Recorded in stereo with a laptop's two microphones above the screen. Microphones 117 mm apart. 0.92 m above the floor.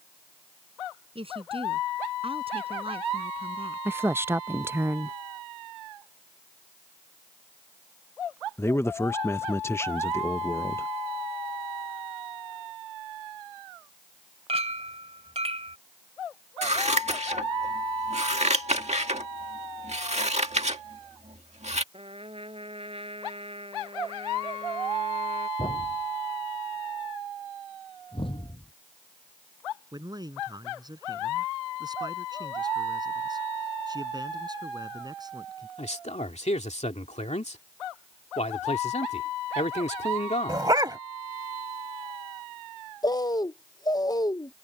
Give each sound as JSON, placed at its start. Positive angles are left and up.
{"t": 1.1, "sound": "a woman speaking", "side_deg": -55}
{"t": 3.9, "sound": "a woman speaking", "side_deg": -20}
{"t": 8.6, "sound": "a man speaking", "side_deg": 25}
{"t": 14.5, "sound": "a clink", "side_deg": -60}
{"t": 16.6, "sound": "scissors", "side_deg": -70}
{"t": 21.9, "sound": "a trumpet", "side_deg": -55}
{"t": 25.6, "sound": "a thud", "side_deg": 50}
{"t": 29.9, "sound": "a man speaking", "side_deg": -35}
{"t": 35.8, "sound": "a man speaking", "side_deg": 75}
{"t": 40.5, "sound": "a dog barking", "side_deg": -35}
{"t": 43.0, "sound": "a bird", "side_deg": 35}